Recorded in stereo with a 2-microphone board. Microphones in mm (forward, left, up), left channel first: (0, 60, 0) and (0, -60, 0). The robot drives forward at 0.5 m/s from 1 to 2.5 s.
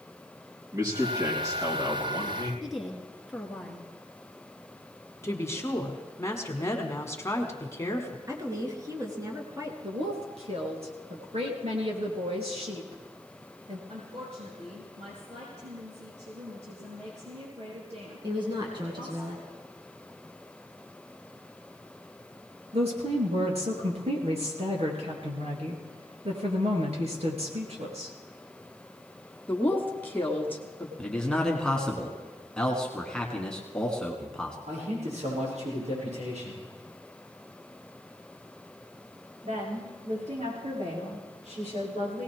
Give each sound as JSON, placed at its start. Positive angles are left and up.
{"t": 0.7, "sound": "a man speaking", "side_deg": -30, "distance_m": 5.0}
{"t": 2.6, "sound": "a woman speaking", "side_deg": 0, "distance_m": 2.5}
{"t": 5.2, "sound": "a woman speaking", "side_deg": 25, "distance_m": 1.4}
{"t": 8.3, "sound": "a woman speaking", "side_deg": -30, "distance_m": 2.5}
{"t": 9.8, "sound": "a woman speaking", "side_deg": -60, "distance_m": 3.0}
{"t": 13.9, "sound": "a woman speaking", "side_deg": -65, "distance_m": 4.0}
{"t": 18.2, "sound": "a woman speaking", "side_deg": -40, "distance_m": 1.9}
{"t": 22.7, "sound": "a woman speaking", "side_deg": -60, "distance_m": 3.5}
{"t": 29.5, "sound": "a woman speaking", "side_deg": 15, "distance_m": 1.3}
{"t": 31.0, "sound": "a man speaking", "side_deg": 5, "distance_m": 1.7}
{"t": 34.7, "sound": "a man speaking", "side_deg": -75, "distance_m": 6.5}
{"t": 39.4, "sound": "a woman speaking", "side_deg": -80, "distance_m": 9.0}